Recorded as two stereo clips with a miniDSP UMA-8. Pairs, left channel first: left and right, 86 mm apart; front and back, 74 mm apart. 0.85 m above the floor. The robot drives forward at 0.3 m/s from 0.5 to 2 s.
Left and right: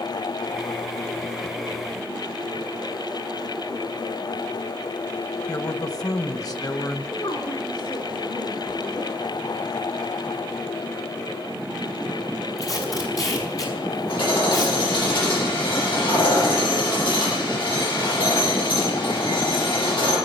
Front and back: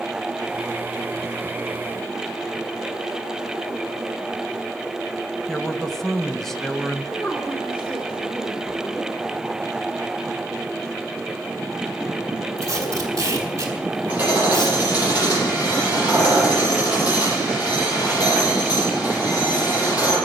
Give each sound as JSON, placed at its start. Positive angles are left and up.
{"t": 5.5, "sound": "a man speaking", "azimuth_deg": 80, "distance_m": 1.2}
{"t": 7.2, "sound": "a woman speaking", "azimuth_deg": 75, "distance_m": 3.0}
{"t": 12.6, "sound": "tape being pulled", "azimuth_deg": 135, "distance_m": 4.0}
{"t": 14.1, "sound": "hammering", "azimuth_deg": 110, "distance_m": 10.0}